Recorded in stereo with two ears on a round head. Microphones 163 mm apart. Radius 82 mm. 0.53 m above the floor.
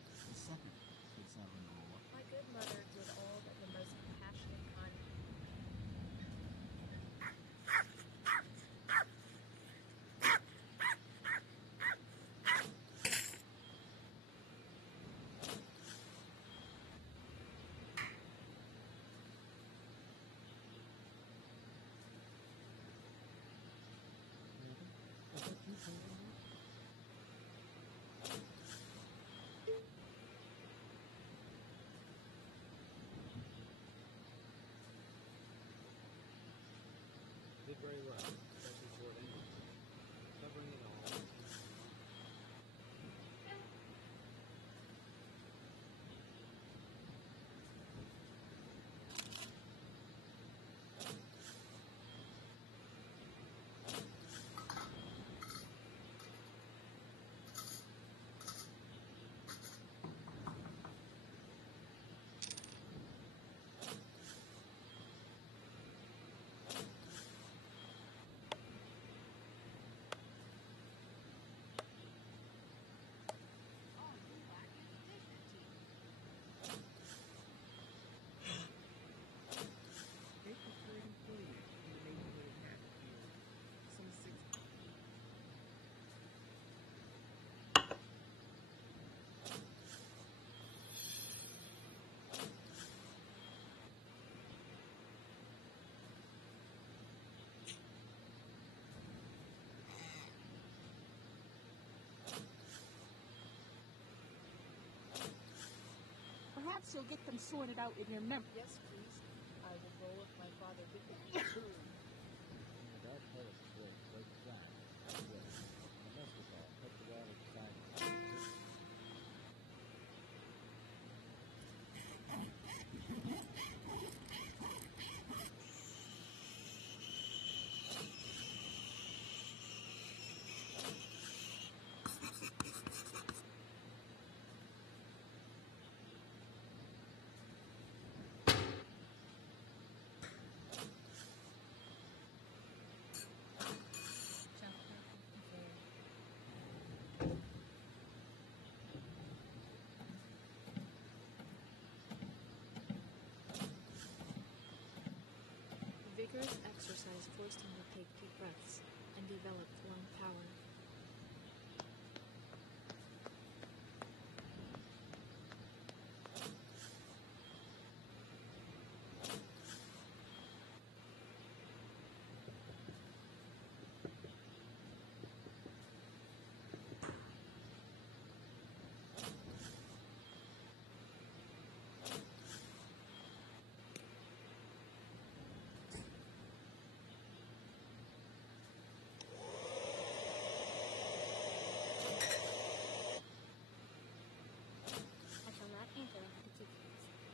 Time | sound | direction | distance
0.3 | a man speaking | 25° right (ahead or behind) | ?
2.1 | a woman speaking | 65° left (ahead or behind) | ?
4.0 | a sliding door | 35° right (ahead or behind) | ?
7.2 | a dog barking | 50° right (ahead or behind) | ?
13.0 | breaking glass | centre (ahead or behind) | ?
16.5 | a sliding door | 50° left (ahead or behind) | ?
18.0 | a clap | 60° right (ahead or behind) | ?
24.6 | a man speaking | 55° right (ahead or behind) | ?
29.7 | a cowbell | 85° right | ?
33.3 | a cupboard door | 55° left (ahead or behind) | ?
37.7 | a man speaking | 40° right (ahead or behind) | ?
43.5 | a violin | 45° left (ahead or behind) | ?
49.1 | crumpling | 30° right (ahead or behind) | ?
54.6 | dishes clattering | 85° left | ?
60.0 | knocking | 70° left (ahead or behind) | ?
62.4 | a dropped coin | 50° right (ahead or behind) | ?
68.5 | chopping | centre (ahead or behind) | ?
74.0 | a woman speaking | 50° left (ahead or behind) | ?
78.4 | a gasp | 45° left (ahead or behind) | ?
80.5 | a woman speaking | 45° right (ahead or behind) | ?
84.5 | dishes clattering | 5° left (ahead or behind) | ?
90.6 | laughter | 10° right (ahead or behind) | ?
97.6 | tearing paper | 75° left (ahead or behind) | ?
99.9 | a squeak | 35° left (ahead or behind) | ?
106.6 | a woman speaking | 20° right (ahead or behind) | ?
108.5 | a woman speaking | 30° left (ahead or behind) | ?
111.1 | a sneeze | 35° left (ahead or behind) | ?
112.8 | a man speaking | 25° right (ahead or behind) | ?
118.0 | a guitar | 70° left (ahead or behind) | ?
121.6 | a zipper | 45° right (ahead or behind) | ?
125.6 | cutlery clinking | 75° left (ahead or behind) | ?
132.1 | writing | 80° left | ?
138.5 | a door slam | 60° left (ahead or behind) | ?
140.2 | a gunshot | 70° left (ahead or behind) | ?
143.1 | a clunk | 85° left | ?
144.6 | a woman speaking | 55° right (ahead or behind) | ?
146.5 | a sliding door | 45° left (ahead or behind) | ?
150.0 | a rattle | 30° left (ahead or behind) | ?
156.1 | a woman speaking | 50° right (ahead or behind) | ?
161.8 | running footsteps | 30° left (ahead or behind) | ?
172.5 | knocking | 40° right (ahead or behind) | ?
177.0 | a gunshot | 90° right | ?
183.9 | breaking glass | 40° left (ahead or behind) | ?
185.9 | a door slam | 15° right (ahead or behind) | ?
189.2 | a hair dryer | 25° left (ahead or behind) | ?
192.2 | a clink | 40° left (ahead or behind) | ?
195.5 | a woman speaking | 25° left (ahead or behind) | ?